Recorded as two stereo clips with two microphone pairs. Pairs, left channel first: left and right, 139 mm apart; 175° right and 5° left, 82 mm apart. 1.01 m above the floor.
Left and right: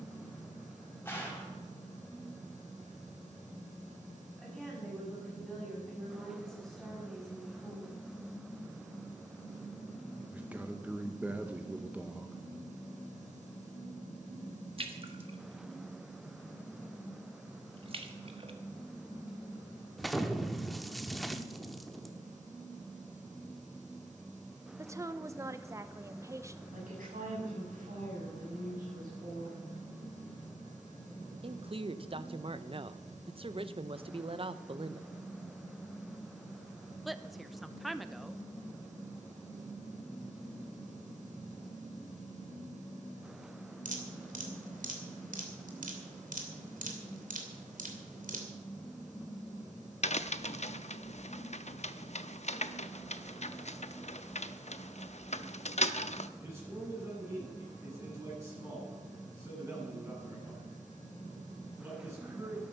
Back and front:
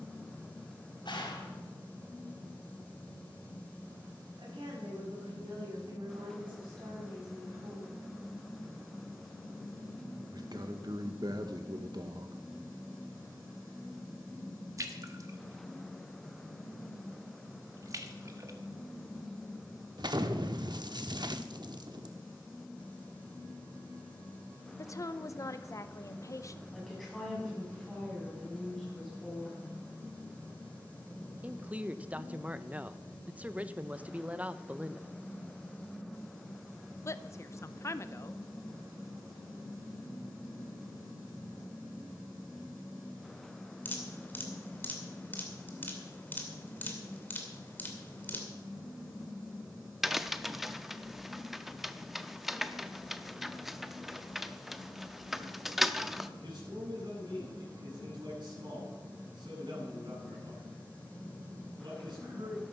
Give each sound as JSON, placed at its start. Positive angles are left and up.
{"t": 1.1, "sound": "a gunshot", "azimuth_deg": 170, "distance_m": 4.0}
{"t": 4.4, "sound": "a woman speaking", "azimuth_deg": 0, "distance_m": 7.5}
{"t": 10.3, "sound": "a man speaking", "azimuth_deg": -10, "distance_m": 0.8}
{"t": 14.8, "sound": "a splash", "azimuth_deg": -40, "distance_m": 1.3}
{"t": 20.0, "sound": "an explosion", "azimuth_deg": 0, "distance_m": 0.8}
{"t": 24.8, "sound": "a woman speaking", "azimuth_deg": -150, "distance_m": 0.8}
{"t": 26.7, "sound": "a woman speaking", "azimuth_deg": -85, "distance_m": 8.5}
{"t": 31.4, "sound": "a man speaking", "azimuth_deg": -60, "distance_m": 0.7}
{"t": 37.0, "sound": "a woman speaking", "azimuth_deg": 180, "distance_m": 0.7}
{"t": 43.9, "sound": "dripping", "azimuth_deg": -105, "distance_m": 2.5}
{"t": 50.0, "sound": "a crack", "azimuth_deg": 95, "distance_m": 0.6}
{"t": 56.4, "sound": "a man speaking", "azimuth_deg": -20, "distance_m": 8.0}